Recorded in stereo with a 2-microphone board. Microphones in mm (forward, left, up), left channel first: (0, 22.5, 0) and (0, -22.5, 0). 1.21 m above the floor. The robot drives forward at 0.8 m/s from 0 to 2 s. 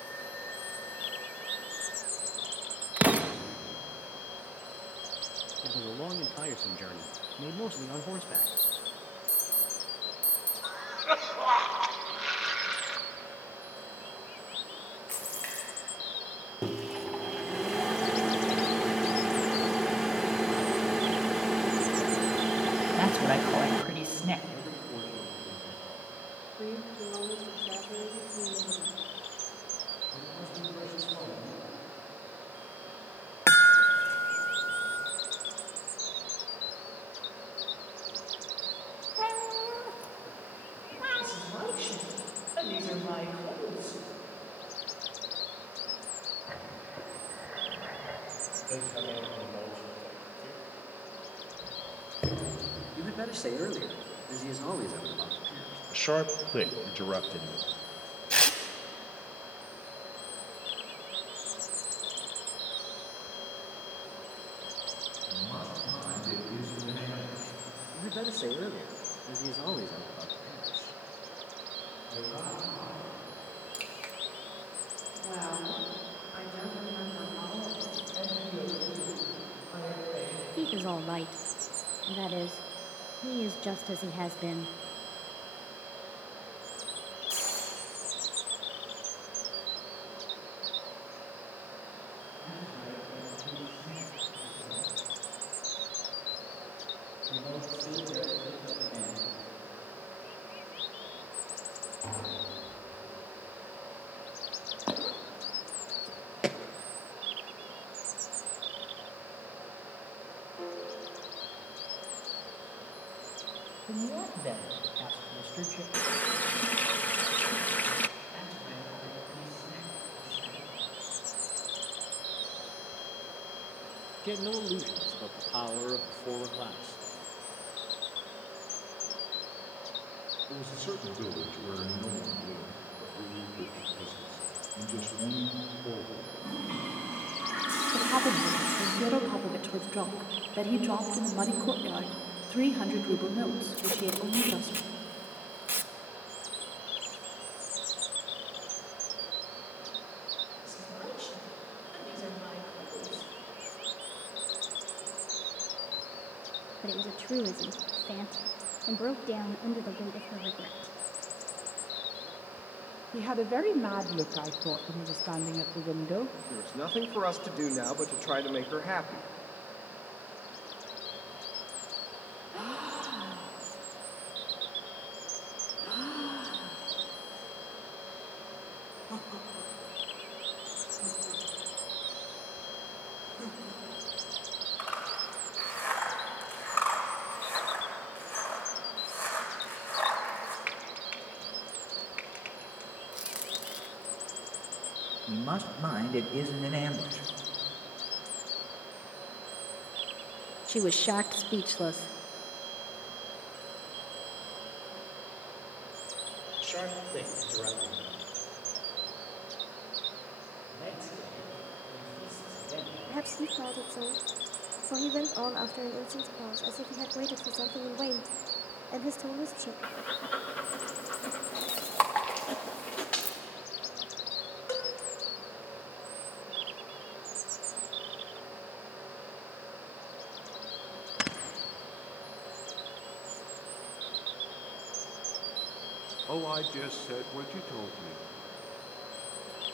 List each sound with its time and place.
3.0 s an explosion: 35° right (ahead or behind), 0.9 m
5.6 s a man speaking: 30° left (ahead or behind), 0.6 m
8.3 s an alarm: 30° left (ahead or behind), 3 m
10.6 s a cough: 5° right (ahead or behind), 2 m
15.1 s a splash: 35° left (ahead or behind), 5.5 m
16.6 s a microwave: 10° right (ahead or behind), 0.5 m
23.0 s a man speaking: 25° right (ahead or behind), 1.8 m
24.5 s a man speaking: 75° left (ahead or behind), 2.5 m
26.6 s a woman speaking: 20° left (ahead or behind), 3.5 m
30.1 s a man speaking: 70° left (ahead or behind), 8 m
33.5 s a chime: 60° left (ahead or behind), 0.7 m
39.2 s a cat meowing: 30° right (ahead or behind), 1.2 m
41.2 s a woman speaking: 40° left (ahead or behind), 6.5 m
46.5 s writing: 15° right (ahead or behind), 2.5 m
48.7 s hammering: 15° left (ahead or behind), 6 m
53.0 s a man speaking: 10° right (ahead or behind), 1.8 m
55.9 s a man speaking: 20° left (ahead or behind), 1.0 m
58.3 s tearing paper: 20° left (ahead or behind), 1.3 m
65.3 s a man speaking: 75° left (ahead or behind), 7.5 m
67.9 s a man speaking: 65° left (ahead or behind), 1.6 m
72.1 s a man speaking: 45° left (ahead or behind), 7.5 m
73.7 s dripping: 30° right (ahead or behind), 1.4 m
75.1 s a woman speaking: 75° left (ahead or behind), 8 m
78.2 s a woman speaking: 45° left (ahead or behind), 7 m
80.6 s a woman speaking: 20° right (ahead or behind), 0.8 m
87.3 s breaking glass: 70° left (ahead or behind), 9 m
92.4 s a man speaking: 20° left (ahead or behind), 10 m
97.3 s a man speaking: 50° left (ahead or behind), 6.5 m
102.0 s tapping: 50° left (ahead or behind), 9 m
104.9 s footsteps: 25° right (ahead or behind), 2 m; by 106.6 s 5° right (ahead or behind), 1.2 m
110.6 s a piano: 25° left (ahead or behind), 1.9 m
113.9 s a man speaking: 30° right (ahead or behind), 1.7 m
115.9 s a running tap: 35° left (ahead or behind), 0.6 m
118.3 s a man speaking: 25° left (ahead or behind), 9.5 m
124.2 s a man speaking: 10° left (ahead or behind), 1.0 m
130.5 s a man speaking: 35° left (ahead or behind), 3 m
136.4 s a toilet flushing: 55° left (ahead or behind), 7.5 m
137.9 s a woman speaking: 40° right (ahead or behind), 2.5 m
143.7 s tape being pulled: 45° right (ahead or behind), 0.7 m
150.6 s a woman speaking: 15° left (ahead or behind), 5 m
156.8 s a woman speaking: 45° left (ahead or behind), 0.6 m
163.1 s a woman speaking: 25° right (ahead or behind), 0.6 m
166.5 s a man speaking: 15° right (ahead or behind), 1.3 m
172.5 s a gasp: 20° right (ahead or behind), 1.6 m
175.8 s a gasp: 50° left (ahead or behind), 2.5 m
179.1 s laughter: 50° left (ahead or behind), 2.5 m
184.8 s a zipper: 50° left (ahead or behind), 4 m
190.7 s frying: 30° right (ahead or behind), 1.1 m
193.1 s a crack: 20° right (ahead or behind), 1.1 m
195.3 s a man speaking: 40° right (ahead or behind), 1.1 m
200.7 s a woman speaking: 30° left (ahead or behind), 0.6 m
206.6 s a man speaking: 10° left (ahead or behind), 3.5 m
210.7 s a man speaking: 45° left (ahead or behind), 6 m
213.1 s a woman speaking: 60° right (ahead or behind), 0.6 m
219.8 s breathing: 25° left (ahead or behind), 2 m
224.7 s a cowbell: 65° left (ahead or behind), 1.9 m
231.2 s snoring: 10° right (ahead or behind), 1.1 m
236.3 s a man speaking: 25° left (ahead or behind), 1.1 m